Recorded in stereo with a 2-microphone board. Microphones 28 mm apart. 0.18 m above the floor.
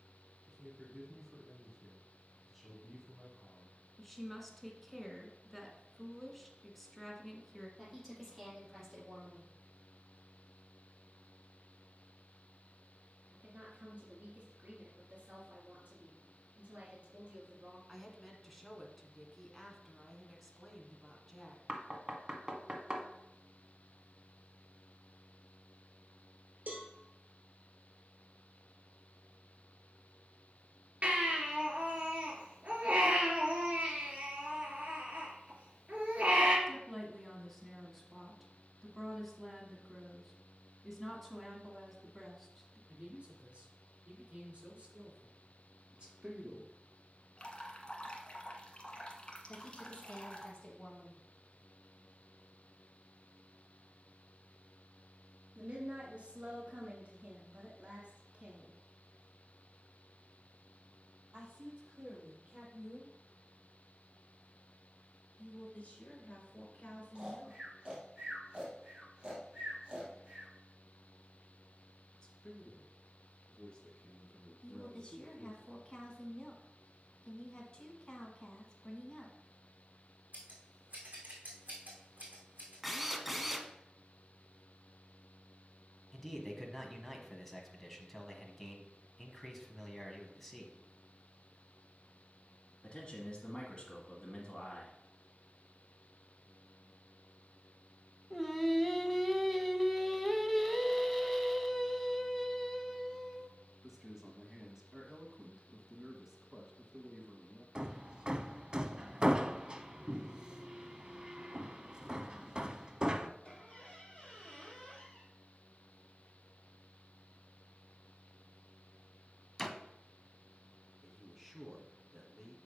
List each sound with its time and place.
0.5 s a man speaking: centre (ahead or behind), 1.2 m
4.0 s a woman speaking: 5° left (ahead or behind), 1.6 m
7.8 s a woman speaking: 10° right (ahead or behind), 4.5 m
13.3 s a woman speaking: 50° right (ahead or behind), 2.0 m
17.9 s a woman speaking: 5° right (ahead or behind), 1.7 m
21.7 s knocking: 30° right (ahead or behind), 1.2 m
26.7 s a cowbell: 65° right (ahead or behind), 2 m
31.0 s a baby crying: 50° right (ahead or behind), 2.5 m
36.7 s a woman speaking: 5° right (ahead or behind), 1.6 m
42.9 s a man speaking: 45° right (ahead or behind), 3 m
45.9 s a man speaking: 35° right (ahead or behind), 2.5 m
47.4 s dripping: 35° left (ahead or behind), 1.4 m
49.5 s a woman speaking: 35° left (ahead or behind), 2.5 m
55.5 s a woman speaking: 50° right (ahead or behind), 1.6 m
61.3 s a woman speaking: 35° right (ahead or behind), 4.5 m
65.4 s a woman speaking: 50° left (ahead or behind), 3 m
67.2 s snoring: 30° right (ahead or behind), 3 m
72.1 s a man speaking: 30° left (ahead or behind), 1.9 m
74.6 s a woman speaking: 30° left (ahead or behind), 1.7 m
80.3 s scissors: 65° right (ahead or behind), 2 m
82.8 s a drill: 5° right (ahead or behind), 0.9 m
86.1 s a man speaking: 5° left (ahead or behind), 1.4 m
92.8 s a man speaking: 35° left (ahead or behind), 1.4 m
98.3 s singing: 5° left (ahead or behind), 0.8 m
103.8 s a man speaking: 15° right (ahead or behind), 1.4 m
107.8 s hammering: 35° right (ahead or behind), 0.5 m
113.4 s a squeak: 35° left (ahead or behind), 3 m
119.6 s a door slam: 10° left (ahead or behind), 0.8 m
121.0 s a man speaking: 5° right (ahead or behind), 1.5 m